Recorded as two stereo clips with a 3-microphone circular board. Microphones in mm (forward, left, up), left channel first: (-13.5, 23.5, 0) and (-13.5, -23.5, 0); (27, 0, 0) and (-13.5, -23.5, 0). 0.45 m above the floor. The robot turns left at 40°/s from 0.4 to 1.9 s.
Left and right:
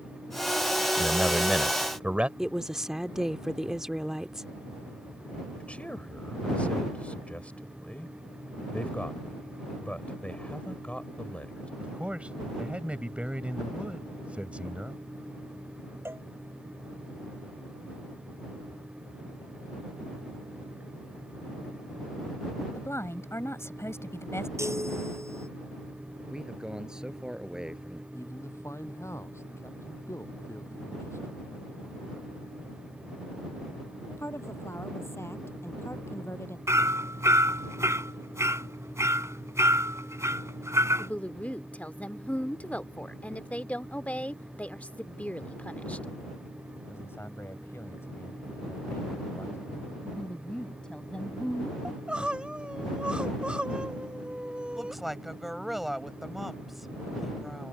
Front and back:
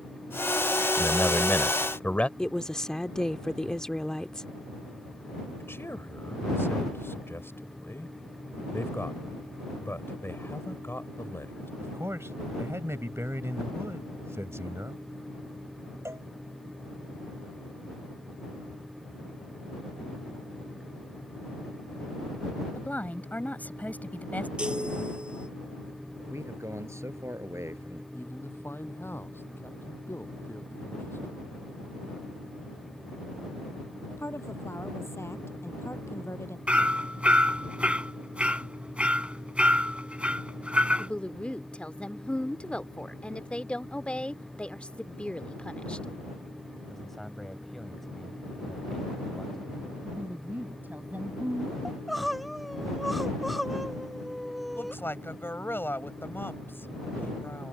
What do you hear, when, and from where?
1.0 s a man speaking: 10° left; by 2.3 s 30° right
2.4 s a woman speaking: 25° right
5.6 s a man speaking: 30° left
11.8 s a man speaking: 155° right
16.1 s a cowbell: 125° right
22.8 s a woman speaking: 80° left
24.6 s a chime: 80° right
26.3 s a man speaking: 165° right
28.1 s a man speaking: 70° left
34.2 s a woman speaking: 60° left
36.7 s hammering: 85° right
41.0 s a woman speaking: 70° left
46.9 s a man speaking: 115° left
50.0 s a woman speaking: 160° left
51.9 s crying: 60° right
54.8 s a woman speaking: 5° right